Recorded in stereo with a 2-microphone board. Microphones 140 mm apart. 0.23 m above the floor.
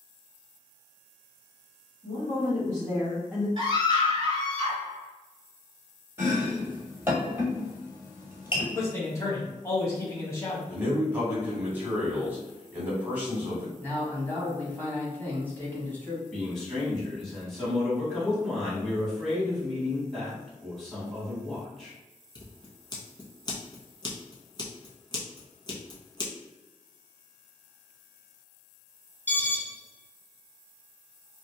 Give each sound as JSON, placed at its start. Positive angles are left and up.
{"t": 2.0, "sound": "a woman speaking", "side_deg": 40, "distance_m": 2.0}
{"t": 3.6, "sound": "a scream", "side_deg": -35, "distance_m": 1.8}
{"t": 6.2, "sound": "chopping", "side_deg": -15, "distance_m": 1.2}
{"t": 8.8, "sound": "a man speaking", "side_deg": 20, "distance_m": 0.9}
{"t": 10.7, "sound": "a man speaking", "side_deg": -15, "distance_m": 1.3}
{"t": 13.8, "sound": "a man speaking", "side_deg": 15, "distance_m": 1.2}
{"t": 16.3, "sound": "a man speaking", "side_deg": 5, "distance_m": 1.7}
{"t": 22.4, "sound": "scissors", "side_deg": 35, "distance_m": 0.9}
{"t": 29.3, "sound": "an alarm", "side_deg": 10, "distance_m": 1.1}